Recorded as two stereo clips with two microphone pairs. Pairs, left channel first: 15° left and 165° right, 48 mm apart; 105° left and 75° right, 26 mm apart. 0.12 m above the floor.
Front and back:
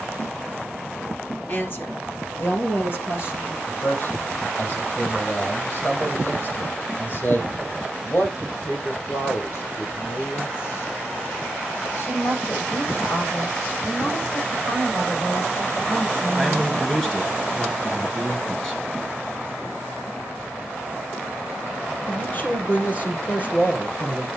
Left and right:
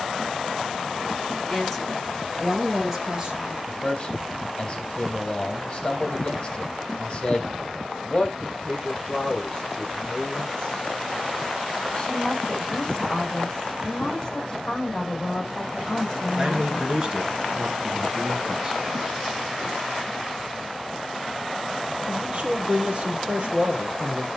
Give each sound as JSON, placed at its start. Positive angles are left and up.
{"t": 1.5, "sound": "a woman speaking", "azimuth_deg": 30, "distance_m": 2.0}
{"t": 3.7, "sound": "a man speaking", "azimuth_deg": 50, "distance_m": 4.0}
{"t": 8.4, "sound": "a woman speaking", "azimuth_deg": 55, "distance_m": 6.5}
{"t": 12.0, "sound": "a woman speaking", "azimuth_deg": 45, "distance_m": 5.0}
{"t": 16.4, "sound": "a man speaking", "azimuth_deg": -55, "distance_m": 1.5}
{"t": 22.1, "sound": "a man speaking", "azimuth_deg": -30, "distance_m": 2.5}